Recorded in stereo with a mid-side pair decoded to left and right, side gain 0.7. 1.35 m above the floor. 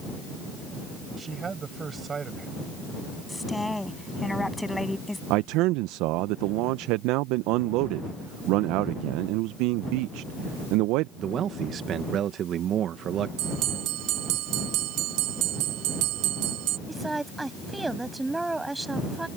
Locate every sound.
1.2 s a man speaking: 25° right
3.3 s a woman speaking: 5° left
5.3 s a man speaking: 65° right
11.2 s a man speaking: 45° right
13.4 s a bell: 65° right
16.9 s a woman speaking: 10° right